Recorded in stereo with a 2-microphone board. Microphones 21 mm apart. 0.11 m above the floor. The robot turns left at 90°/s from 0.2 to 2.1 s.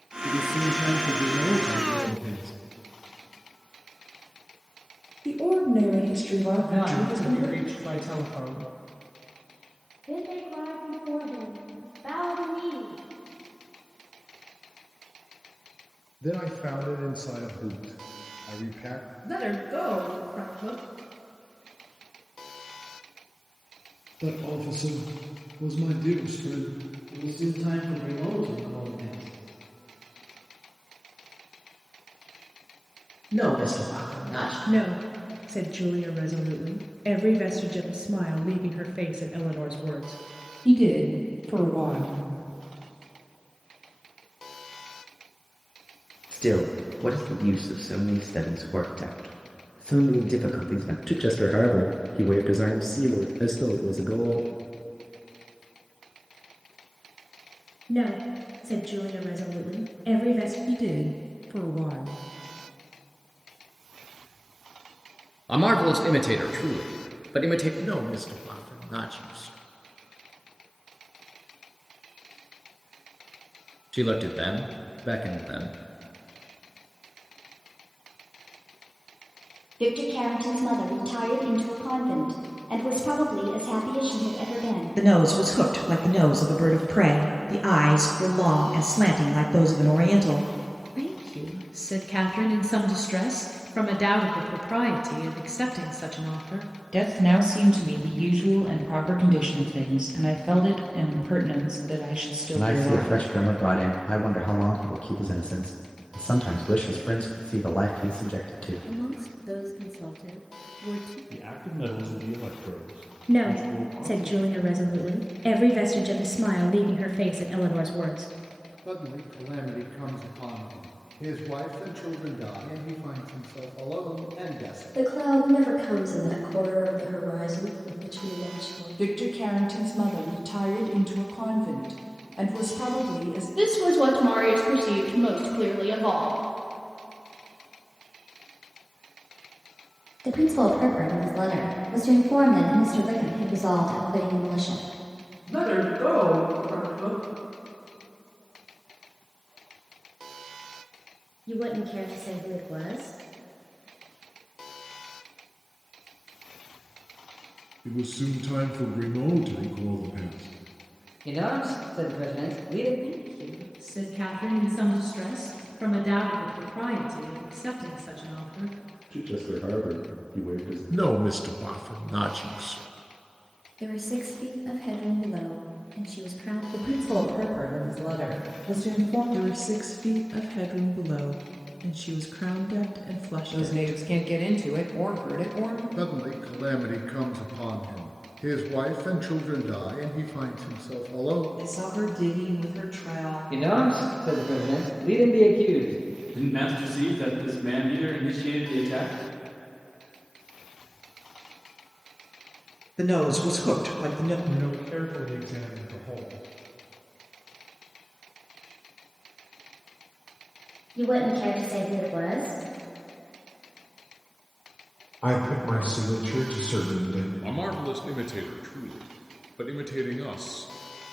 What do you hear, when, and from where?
0.2 s a man speaking: 15° right (ahead or behind), 1.6 m; by 2.6 s 15° left (ahead or behind), 1.6 m
5.2 s a woman speaking: 5° right (ahead or behind), 2.5 m
6.6 s a woman speaking: 45° left (ahead or behind), 4 m
10.1 s a woman speaking: 65° right (ahead or behind), 5.5 m
16.2 s a man speaking: 45° left (ahead or behind), 1.6 m
19.2 s a woman speaking: 20° right (ahead or behind), 2 m
24.2 s a man speaking: 45° right (ahead or behind), 1.9 m
27.1 s a man speaking: 60° right (ahead or behind), 6 m
33.3 s a man speaking: 45° right (ahead or behind), 2.5 m
34.7 s a woman speaking: 40° right (ahead or behind), 1.7 m
40.6 s a woman speaking: 25° right (ahead or behind), 3 m
46.3 s a man speaking: 45° left (ahead or behind), 1.9 m
51.1 s a man speaking: 20° left (ahead or behind), 1.3 m
57.9 s a woman speaking: 25° right (ahead or behind), 1.8 m
60.7 s a woman speaking: 15° left (ahead or behind), 1.3 m
65.5 s a man speaking: centre (ahead or behind), 1.4 m
67.8 s a man speaking: 5° left (ahead or behind), 1.1 m
73.9 s a man speaking: 20° left (ahead or behind), 1.1 m
79.8 s a woman speaking: 65° right (ahead or behind), 3 m
85.0 s a man speaking: 40° left (ahead or behind), 1.5 m
91.0 s a woman speaking: 35° left (ahead or behind), 1.5 m
96.9 s a woman speaking: 35° right (ahead or behind), 2 m
102.5 s a man speaking: 65° left (ahead or behind), 2.5 m
108.8 s a woman speaking: 5° right (ahead or behind), 1.5 m
111.3 s a man speaking: 50° right (ahead or behind), 2.5 m
113.3 s a woman speaking: 25° right (ahead or behind), 1.5 m
118.8 s a man speaking: 5° right (ahead or behind), 3.5 m
125.0 s a woman speaking: 25° right (ahead or behind), 4.5 m
129.0 s a woman speaking: 10° right (ahead or behind), 3 m
133.6 s a woman speaking: 50° right (ahead or behind), 3 m
140.2 s a woman speaking: 30° right (ahead or behind), 5 m
145.5 s a woman speaking: 55° right (ahead or behind), 5 m
151.5 s a woman speaking: 30° right (ahead or behind), 1.4 m
157.8 s a man speaking: 15° right (ahead or behind), 1.2 m
161.2 s a man speaking: 30° left (ahead or behind), 3 m
163.0 s a woman speaking: 25° right (ahead or behind), 2 m
169.1 s a man speaking: 45° right (ahead or behind), 3 m
170.9 s a man speaking: 5° right (ahead or behind), 1.1 m
173.8 s a woman speaking: 10° right (ahead or behind), 2.5 m
176.7 s a woman speaking: 10° right (ahead or behind), 4.5 m
179.3 s a woman speaking: 15° left (ahead or behind), 1.1 m
183.5 s a woman speaking: 20° left (ahead or behind), 1.9 m
186.0 s a man speaking: 15° right (ahead or behind), 1.3 m
191.6 s a woman speaking: 25° right (ahead or behind), 3 m
193.5 s a man speaking: 60° left (ahead or behind), 3 m
196.3 s a man speaking: centre (ahead or behind), 5 m
203.0 s a man speaking: 20° left (ahead or behind), 2 m
204.5 s a man speaking: 55° left (ahead or behind), 4 m
211.0 s a woman speaking: 80° right, 6 m
215.2 s a man speaking: 70° left (ahead or behind), 4 m
217.4 s a man speaking: 35° left (ahead or behind), 1.4 m